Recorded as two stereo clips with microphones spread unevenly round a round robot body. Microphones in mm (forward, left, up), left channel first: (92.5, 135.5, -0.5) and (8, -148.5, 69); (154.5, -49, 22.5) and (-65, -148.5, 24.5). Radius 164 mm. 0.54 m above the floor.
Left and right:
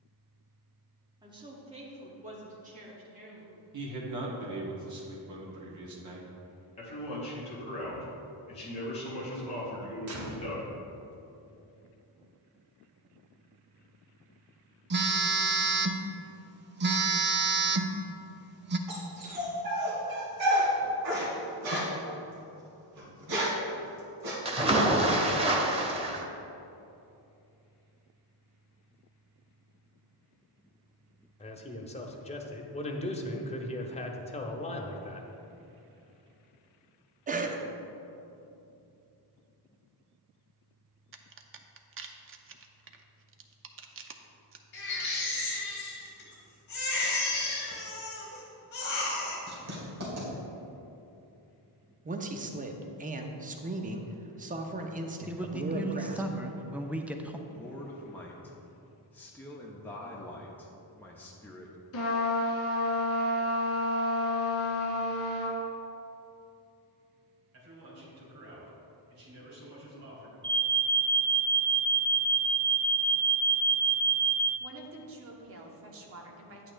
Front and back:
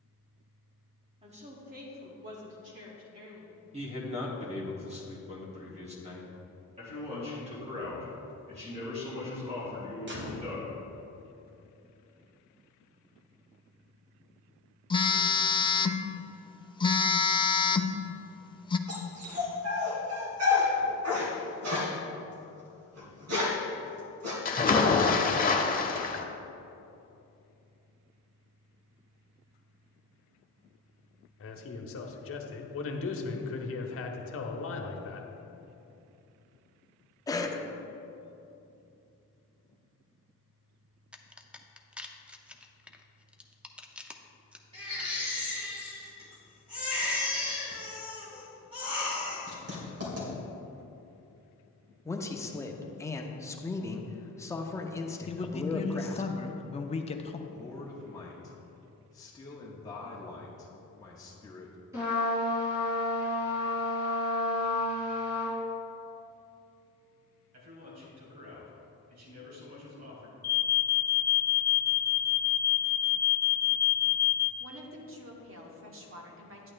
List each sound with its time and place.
1.2 s a woman speaking: 165° left, 1.2 m; by 3.6 s 175° right, 2 m
3.7 s a man speaking: 100° right, 1.6 m
6.8 s a man speaking: 135° left, 2.5 m
10.1 s a gunshot: 145° right, 1.1 m
14.9 s a phone buzzing: 50° right, 0.6 m
18.9 s a dog barking: 135° right, 2 m
24.4 s a splash: 35° right, 1.0 m
31.4 s a man speaking: 20° left, 1.0 m
37.3 s a cough: 40° right, 0.8 m
41.1 s a crack: 75° right, 0.7 m
44.7 s a baby crying: 130° left, 1.5 m
49.5 s writing: 140° right, 2.5 m
52.0 s a man speaking: 40° right, 0.8 m
55.3 s a man speaking: 5° left, 0.6 m
57.5 s a man speaking: 65° left, 0.8 m
61.9 s a trumpet: 120° left, 2 m
67.5 s a man speaking: 155° right, 3 m
70.4 s an alarm: 25° right, 0.8 m
74.6 s a woman speaking: 155° right, 1.1 m